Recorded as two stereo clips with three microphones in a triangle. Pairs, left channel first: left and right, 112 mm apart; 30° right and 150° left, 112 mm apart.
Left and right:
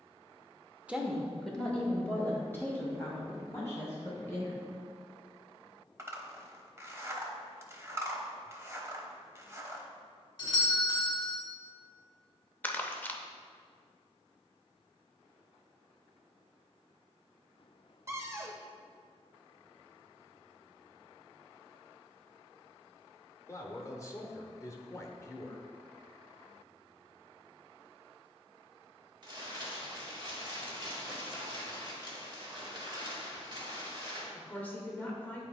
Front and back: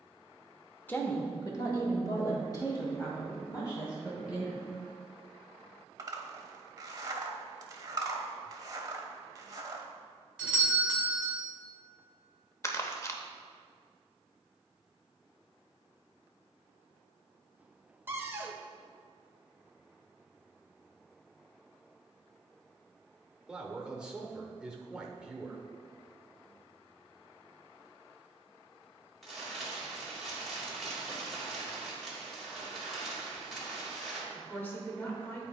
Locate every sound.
0.9 s a woman speaking: 40° right, 0.8 m; by 4.6 s 25° left, 3.5 m
6.0 s a zipper: 155° right, 0.9 m
10.4 s a doorbell: 75° left, 1.4 m
12.6 s crumpling: 20° left, 0.6 m
18.1 s a cupboard door: 145° right, 0.7 m
23.5 s a man speaking: 75° left, 0.9 m
29.2 s crumpling: 120° right, 1.9 m
34.3 s a woman speaking: 25° left, 1.2 m